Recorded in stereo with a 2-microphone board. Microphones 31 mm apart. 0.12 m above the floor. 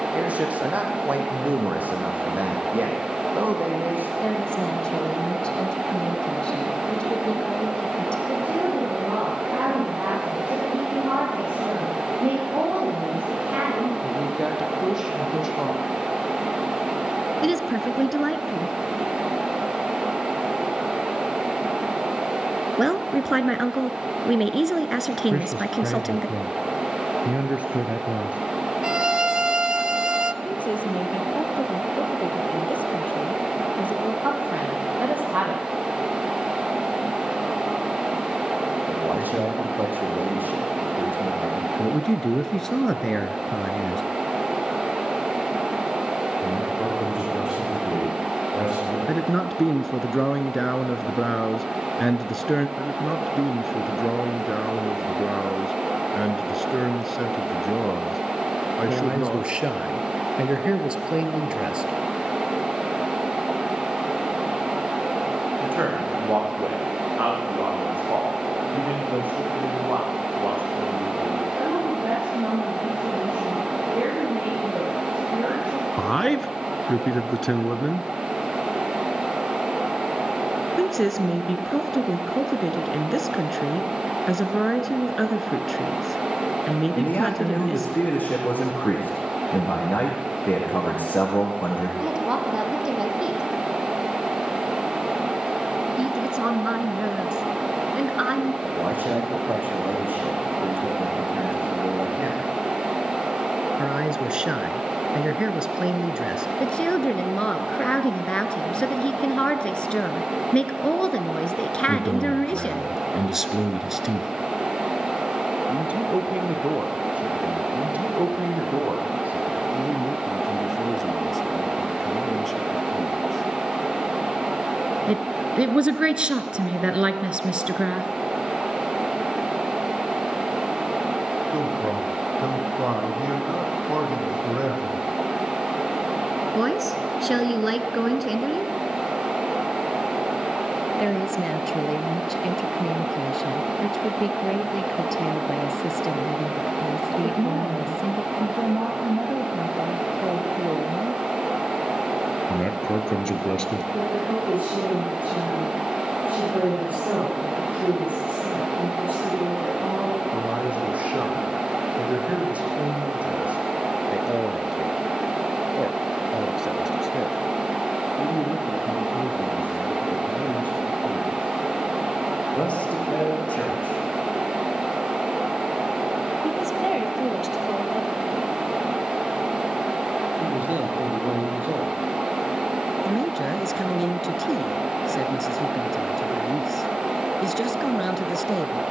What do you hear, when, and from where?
0.1 s a man speaking: 50° right (ahead or behind), 6.5 m; by 4.1 s 75° right (ahead or behind), 6 m
4.2 s a woman speaking: 30° left (ahead or behind), 6.5 m
8.3 s a woman speaking: 65° right (ahead or behind), 8.5 m
14.0 s a woman speaking: 20° right (ahead or behind), 4 m
17.4 s a woman speaking: centre (ahead or behind), 1.6 m
22.8 s a woman speaking: 5° right (ahead or behind), 1.4 m
25.3 s a man speaking: 50° right (ahead or behind), 1.7 m
28.8 s a violin: 30° right (ahead or behind), 0.6 m
30.4 s a woman speaking: 55° left (ahead or behind), 3 m
34.2 s a woman speaking: 65° right (ahead or behind), 6.5 m
38.9 s a man speaking: 75° right (ahead or behind), 6 m
41.8 s a man speaking: 15° left (ahead or behind), 1.6 m
46.4 s a man speaking: 35° right (ahead or behind), 7 m
49.1 s a man speaking: 10° left (ahead or behind), 1.2 m
52.8 s a man speaking: 5° right (ahead or behind), 1.4 m
58.9 s a man speaking: 30° right (ahead or behind), 2 m
65.6 s a man speaking: 80° right, 9 m
71.6 s a woman speaking: 65° right (ahead or behind), 9.5 m
76.0 s a man speaking: 15° left (ahead or behind), 1.1 m
80.8 s a woman speaking: 5° left (ahead or behind), 1.9 m
86.9 s a man speaking: 65° left (ahead or behind), 6 m
92.0 s a woman speaking: 25° right (ahead or behind), 5 m
96.0 s a woman speaking: 30° right (ahead or behind), 1.6 m
98.6 s a man speaking: 80° right, 7.5 m
103.8 s a man speaking: 30° right (ahead or behind), 1.9 m
106.6 s a woman speaking: 35° left (ahead or behind), 1.8 m
111.9 s a man speaking: 10° right (ahead or behind), 2.0 m
115.7 s a man speaking: 45° right (ahead or behind), 2.5 m
117.7 s a man speaking: 55° right (ahead or behind), 5.5 m
119.7 s a man speaking: 5° left (ahead or behind), 2.5 m
125.1 s a woman speaking: 35° right (ahead or behind), 1.5 m
131.5 s a man speaking: 40° right (ahead or behind), 5 m
136.6 s a woman speaking: centre (ahead or behind), 1.7 m
141.0 s a woman speaking: 10° left (ahead or behind), 1.9 m
147.2 s a woman speaking: 70° right (ahead or behind), 3.5 m
152.5 s a man speaking: 25° left (ahead or behind), 2 m
153.9 s a woman speaking: 60° right (ahead or behind), 10 m
160.3 s a man speaking: 50° right (ahead or behind), 6 m
164.1 s a man speaking: 15° right (ahead or behind), 1.5 m
168.2 s a man speaking: 60° left (ahead or behind), 4 m
172.5 s a man speaking: 45° left (ahead or behind), 7 m
176.4 s a woman speaking: 10° right (ahead or behind), 3.5 m
180.4 s a man speaking: 65° right (ahead or behind), 4 m
183.0 s a man speaking: 10° left (ahead or behind), 1.4 m